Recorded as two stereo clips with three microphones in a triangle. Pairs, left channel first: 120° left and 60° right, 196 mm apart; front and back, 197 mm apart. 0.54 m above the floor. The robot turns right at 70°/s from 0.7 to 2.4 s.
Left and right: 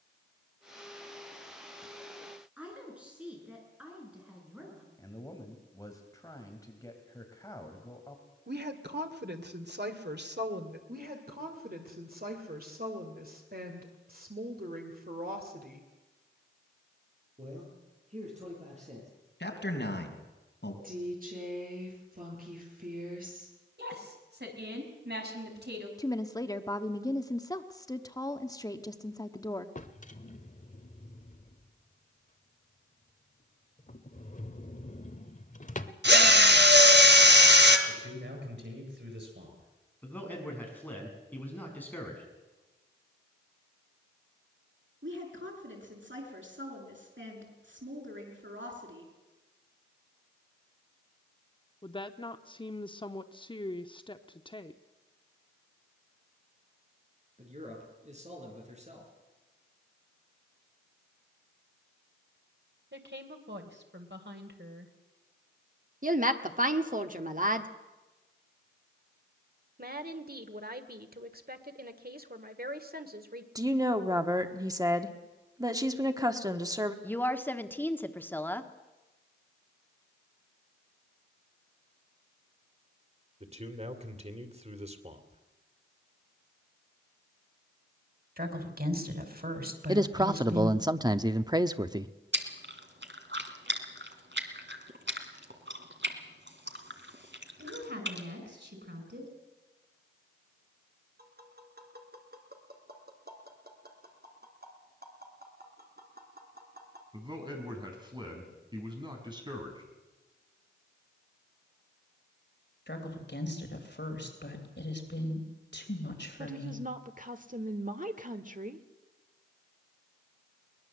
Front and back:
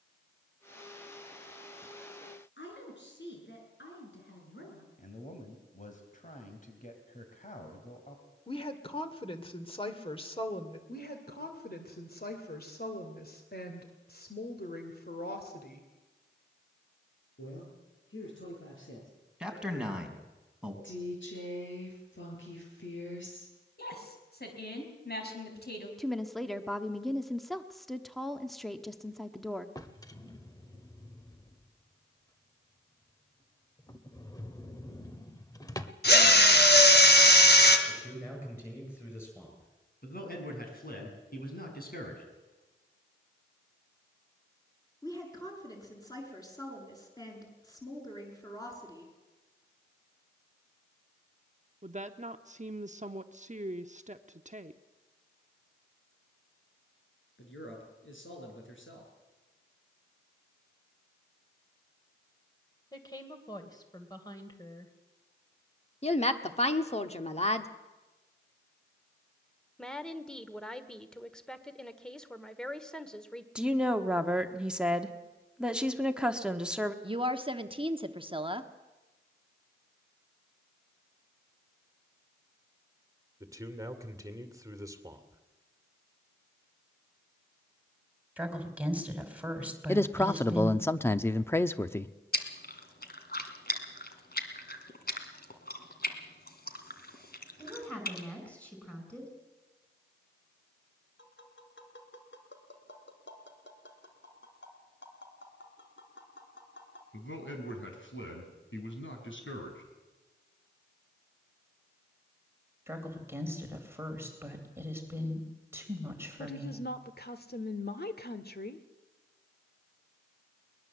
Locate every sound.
2.6 s a woman speaking: 25° left, 7 m
5.0 s a man speaking: 45° left, 3 m
8.5 s a woman speaking: 60° right, 2 m
10.9 s a woman speaking: 30° right, 2.5 m
17.4 s a man speaking: 5° right, 9.5 m
19.4 s a man speaking: 95° left, 3.5 m
20.8 s a woman speaking: 15° right, 10 m
23.8 s a woman speaking: 30° right, 5 m
26.0 s a woman speaking: 90° left, 1.1 m
29.8 s a drawer: 70° left, 1.1 m
36.0 s a drill: 35° right, 2 m
37.9 s a man speaking: 80° right, 8.5 m
40.0 s a man speaking: 40° left, 5.5 m
45.0 s a woman speaking: 70° right, 6.5 m
51.8 s a woman speaking: 165° left, 0.7 m
57.4 s a man speaking: 5° right, 6 m
62.9 s a woman speaking: 70° right, 2.5 m
66.0 s a woman speaking: 40° right, 1.3 m
69.8 s a woman speaking: 85° right, 1.5 m
73.5 s a woman speaking: 100° right, 1.3 m
77.0 s a woman speaking: 175° right, 1.1 m
83.4 s a man speaking: 110° right, 2 m
88.4 s a woman speaking: 95° right, 3 m
89.9 s a man speaking: 55° right, 0.7 m
92.3 s chewing: 40° right, 2 m
97.6 s a woman speaking: 85° right, 5.5 m
101.2 s tapping: 25° right, 2 m
107.1 s a man speaking: 5° left, 5 m
112.9 s a woman speaking: 105° left, 3 m
116.4 s a woman speaking: 20° right, 1.3 m